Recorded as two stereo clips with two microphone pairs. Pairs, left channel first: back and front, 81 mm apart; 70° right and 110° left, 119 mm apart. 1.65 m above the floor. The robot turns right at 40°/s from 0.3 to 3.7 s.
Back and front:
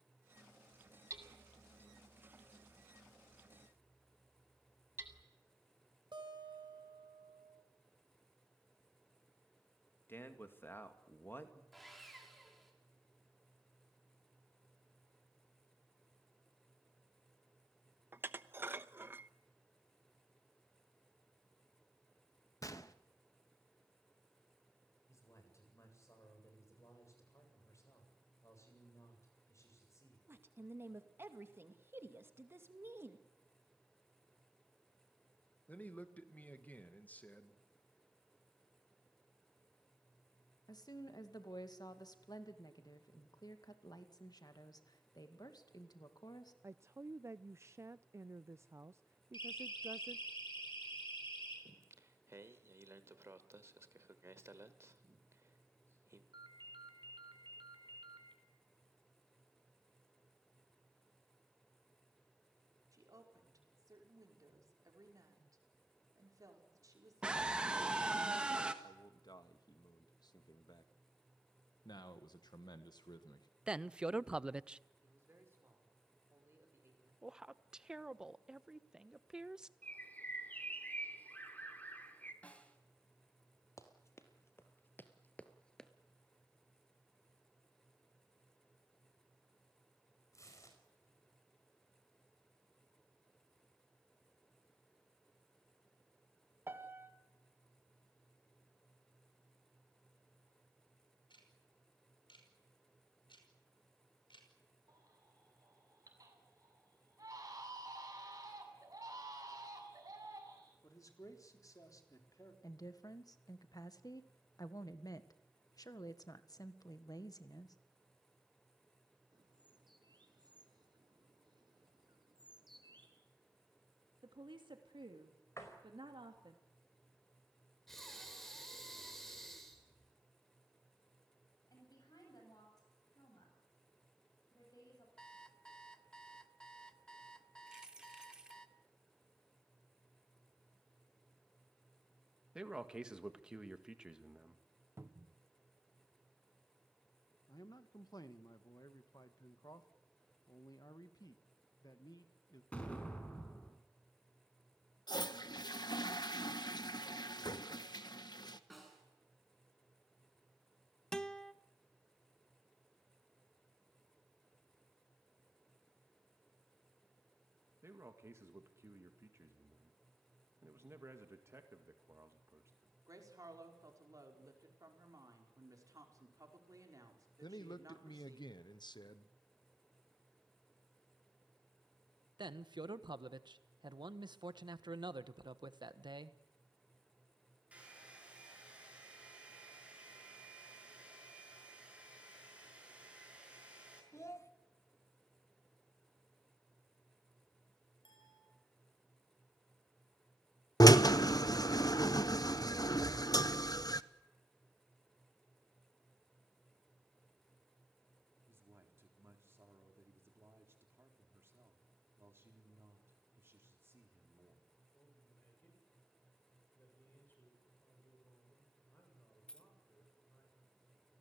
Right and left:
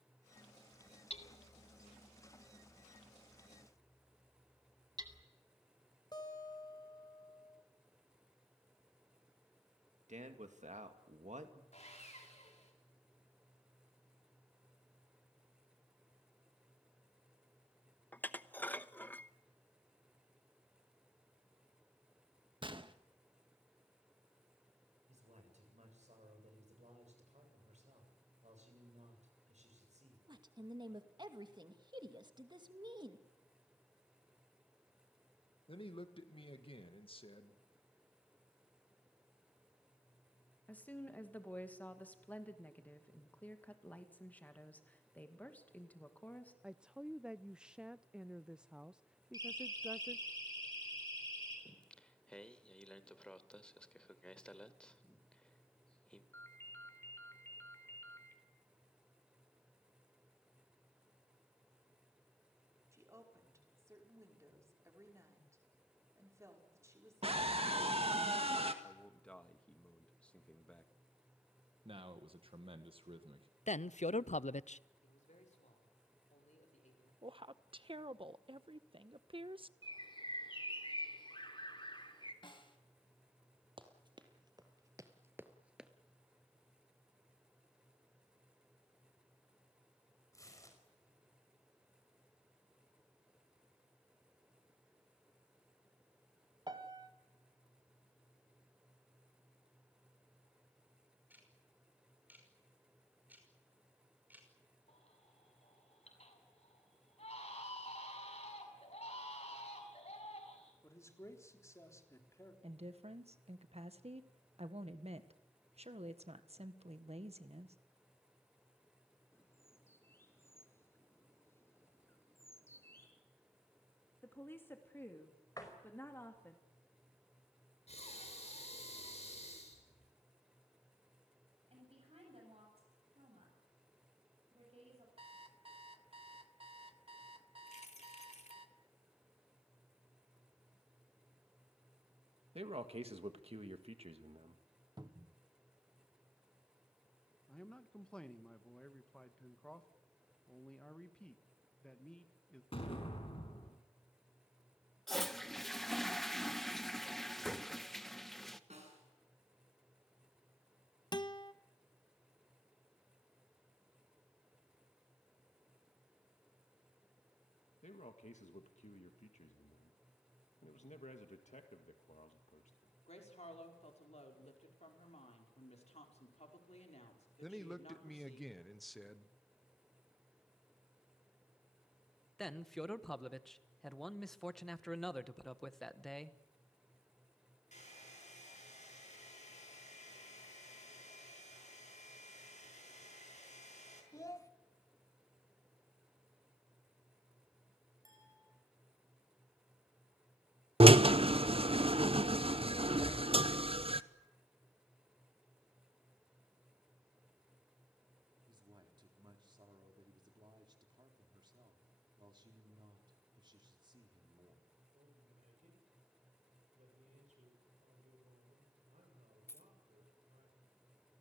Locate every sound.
1.1 s hammering: 45° right, 2.5 m; by 5.2 s 60° left, 2.5 m
6.1 s a guitar: 15° right, 5 m
10.1 s a man speaking: 115° left, 2.5 m
11.7 s sawing: 90° right, 5 m
18.1 s dishes clattering: 10° right, 0.8 m
22.6 s a gunshot: 145° left, 1.2 m
25.1 s a man speaking: 125° left, 8 m
30.3 s a woman speaking: 60° left, 2 m
35.7 s a man speaking: 110° right, 2 m
40.7 s a woman speaking: 145° right, 2 m
46.6 s a woman speaking: 30° left, 0.5 m
49.3 s a siren: 165° left, 6 m
51.6 s singing: 5° left, 1.5 m
56.3 s a ringtone: straight ahead, 3.5 m
62.9 s a woman speaking: 45° left, 5.5 m
67.2 s a scream: 75° left, 1.8 m
68.8 s a man speaking: 150° right, 2 m
71.8 s a man speaking: 150° left, 1.5 m
73.7 s a man speaking: 80° right, 0.6 m
75.0 s a man speaking: 60° right, 5.5 m
77.2 s a woman speaking: 80° left, 0.9 m
79.8 s a bird: 115° right, 2.5 m
82.4 s a snare drum: 110° right, 2.5 m
83.8 s running footsteps: 140° left, 2.5 m; by 85.9 s 160° left, 1.6 m
90.3 s tearing paper: 130° right, 5 m
96.7 s a piano: 60° left, 2 m
101.3 s ticking: 175° right, 5.5 m
104.9 s a baby crying: 45° right, 6.5 m
110.8 s a man speaking: 135° right, 4 m
112.6 s a woman speaking: 140° left, 1.7 m
119.3 s a bird: straight ahead, 3.5 m
124.2 s a woman speaking: straight ahead, 2.5 m
125.6 s a door slam: 130° right, 5 m
127.9 s breathing: 95° right, 5 m
131.7 s a woman speaking: 140° left, 8.5 m
135.2 s an alarm clock: 100° left, 1.7 m
137.7 s keys jangling: 80° right, 3 m
142.6 s a man speaking: 80° left, 1.8 m
145.0 s a cupboard door: 55° left, 1.3 m
147.5 s a man speaking: 150° right, 1.3 m
152.7 s an explosion: 105° right, 4.5 m
155.1 s a toilet flushing: 160° right, 1.3 m
158.7 s a snare drum: 90° left, 8 m
161.1 s a guitar: 105° right, 1.0 m
167.8 s a man speaking: 55° right, 2 m
173.1 s a woman speaking: 45° right, 5 m
177.4 s a man speaking: 160° right, 1.1 m
182.4 s a man speaking: 15° left, 1.2 m
187.7 s a hair dryer: 75° right, 6 m
194.1 s a child speaking: 130° right, 2.0 m
198.1 s a clink: 170° left, 7 m
200.8 s a drill: 145° left, 0.9 m
203.0 s a thud: 10° left, 3 m
208.5 s a man speaking: 60° left, 4 m
214.9 s a man speaking: 115° left, 7 m
219.5 s keys jangling: 115° right, 0.6 m